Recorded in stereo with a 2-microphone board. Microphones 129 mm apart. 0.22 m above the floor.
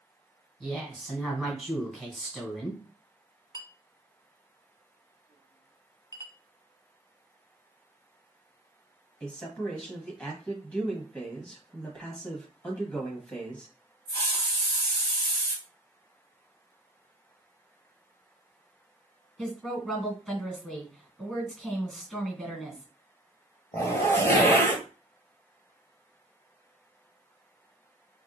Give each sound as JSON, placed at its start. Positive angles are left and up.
{"t": 0.6, "sound": "a woman speaking", "side_deg": 5, "distance_m": 2.0}
{"t": 3.5, "sound": "a clink", "side_deg": -35, "distance_m": 0.6}
{"t": 9.2, "sound": "a man speaking", "side_deg": 10, "distance_m": 1.0}
{"t": 14.1, "sound": "a hiss", "side_deg": -25, "distance_m": 1.7}
{"t": 19.4, "sound": "a woman speaking", "side_deg": 0, "distance_m": 2.0}
{"t": 23.7, "sound": "a zipper", "side_deg": 20, "distance_m": 1.0}